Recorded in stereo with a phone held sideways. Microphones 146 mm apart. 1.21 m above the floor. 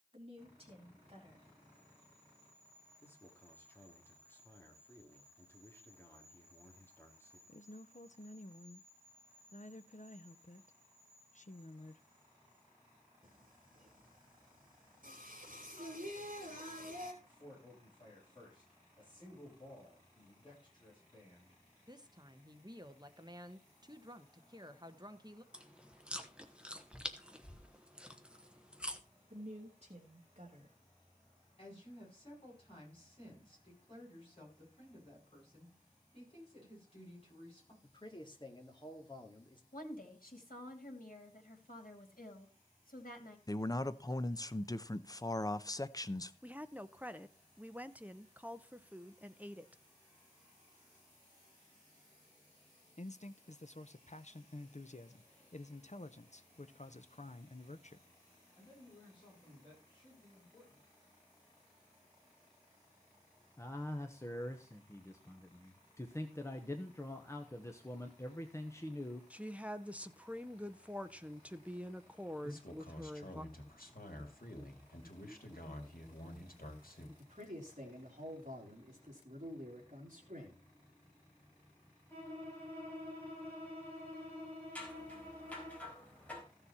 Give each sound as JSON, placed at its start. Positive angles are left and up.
{"t": 0.1, "sound": "a woman speaking", "side_deg": -40, "distance_m": 3.5}
{"t": 3.0, "sound": "a man speaking", "side_deg": 15, "distance_m": 3.0}
{"t": 7.5, "sound": "a woman speaking", "side_deg": 55, "distance_m": 0.8}
{"t": 13.2, "sound": "singing", "side_deg": -70, "distance_m": 4.0}
{"t": 17.2, "sound": "a man speaking", "side_deg": 35, "distance_m": 9.0}
{"t": 21.9, "sound": "a woman speaking", "side_deg": -30, "distance_m": 1.0}
{"t": 25.5, "sound": "chewing", "side_deg": -5, "distance_m": 1.1}
{"t": 29.3, "sound": "a woman speaking", "side_deg": -50, "distance_m": 1.8}
{"t": 31.6, "sound": "a woman speaking", "side_deg": 40, "distance_m": 9.0}
{"t": 37.8, "sound": "a man speaking", "side_deg": 30, "distance_m": 2.0}
{"t": 39.7, "sound": "a woman speaking", "side_deg": 80, "distance_m": 2.5}
{"t": 43.5, "sound": "a man speaking", "side_deg": 25, "distance_m": 0.6}
{"t": 46.4, "sound": "a woman speaking", "side_deg": -10, "distance_m": 0.7}
{"t": 53.0, "sound": "a man speaking", "side_deg": 55, "distance_m": 0.8}
{"t": 58.6, "sound": "a man speaking", "side_deg": 35, "distance_m": 9.5}
{"t": 63.6, "sound": "a man speaking", "side_deg": 20, "distance_m": 1.1}
{"t": 69.3, "sound": "a woman speaking", "side_deg": -10, "distance_m": 0.7}
{"t": 72.4, "sound": "a man speaking", "side_deg": 85, "distance_m": 2.5}
{"t": 77.2, "sound": "a man speaking", "side_deg": -55, "distance_m": 2.5}
{"t": 82.1, "sound": "a violin", "side_deg": 15, "distance_m": 7.5}
{"t": 84.8, "sound": "scissors", "side_deg": 10, "distance_m": 4.0}